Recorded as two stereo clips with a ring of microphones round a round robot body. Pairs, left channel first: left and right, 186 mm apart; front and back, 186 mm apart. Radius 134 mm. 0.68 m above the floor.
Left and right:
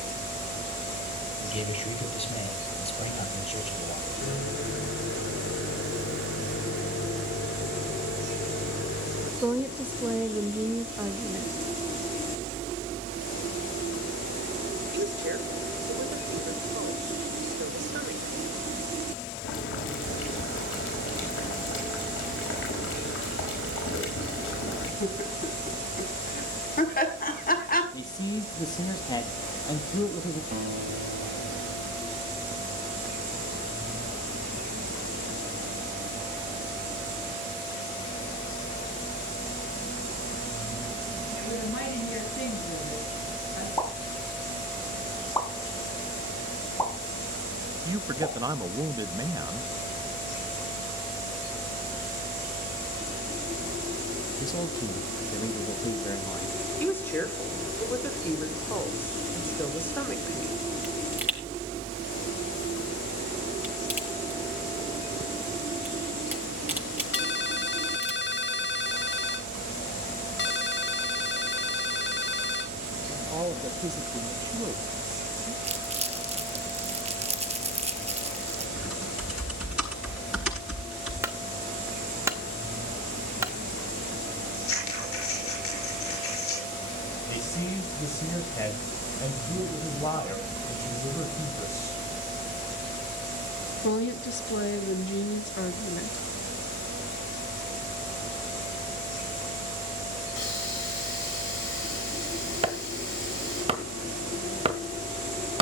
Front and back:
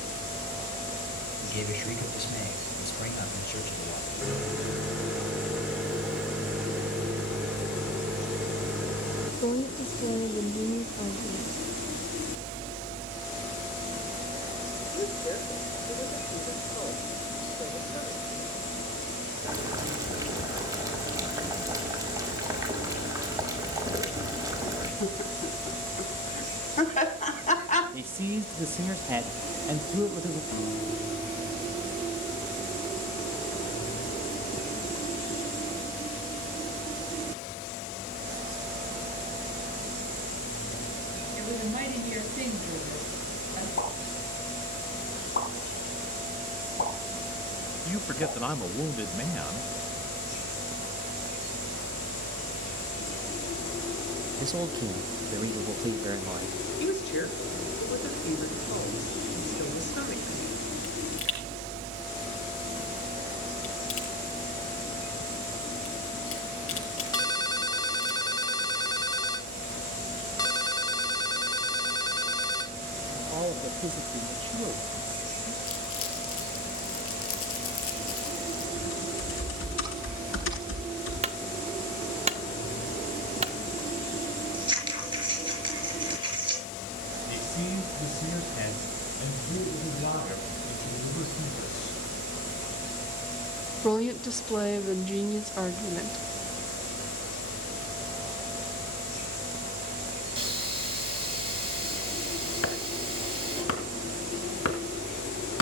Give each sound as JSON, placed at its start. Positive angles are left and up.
{"t": 1.4, "sound": "a man speaking", "azimuth_deg": 30, "distance_m": 3.5}
{"t": 4.2, "sound": "a microwave", "azimuth_deg": 95, "distance_m": 2.5}
{"t": 9.4, "sound": "a woman speaking", "azimuth_deg": -20, "distance_m": 0.7}
{"t": 14.9, "sound": "a woman speaking", "azimuth_deg": -75, "distance_m": 1.4}
{"t": 19.4, "sound": "boiling", "azimuth_deg": 110, "distance_m": 4.5}
{"t": 25.0, "sound": "laughter", "azimuth_deg": 50, "distance_m": 6.0}
{"t": 27.9, "sound": "a man speaking", "azimuth_deg": 120, "distance_m": 1.0}
{"t": 30.5, "sound": "a guitar", "azimuth_deg": -40, "distance_m": 4.5}
{"t": 41.4, "sound": "a woman speaking", "azimuth_deg": 130, "distance_m": 6.0}
{"t": 43.8, "sound": "a pop", "azimuth_deg": 20, "distance_m": 4.0}
{"t": 47.9, "sound": "a man speaking", "azimuth_deg": -70, "distance_m": 0.6}
{"t": 54.4, "sound": "a man speaking", "azimuth_deg": 135, "distance_m": 0.6}
{"t": 56.8, "sound": "a woman speaking", "azimuth_deg": 10, "distance_m": 2.5}
{"t": 60.8, "sound": "a pop", "azimuth_deg": -10, "distance_m": 8.5}
{"t": 67.1, "sound": "a ringtone", "azimuth_deg": 70, "distance_m": 1.2}
{"t": 73.1, "sound": "a man speaking", "azimuth_deg": -145, "distance_m": 0.6}
{"t": 75.6, "sound": "crumpling", "azimuth_deg": -35, "distance_m": 2.5}
{"t": 78.8, "sound": "typing on a keyboard", "azimuth_deg": -5, "distance_m": 8.5}
{"t": 81.2, "sound": "a clunk", "azimuth_deg": -160, "distance_m": 0.9}
{"t": 84.5, "sound": "scissors", "azimuth_deg": 115, "distance_m": 5.5}
{"t": 87.3, "sound": "a man speaking", "azimuth_deg": 15, "distance_m": 3.5}
{"t": 93.8, "sound": "a woman speaking", "azimuth_deg": 85, "distance_m": 0.9}
{"t": 100.3, "sound": "a hiss", "azimuth_deg": 120, "distance_m": 8.5}
{"t": 102.6, "sound": "chopping", "azimuth_deg": -30, "distance_m": 2.0}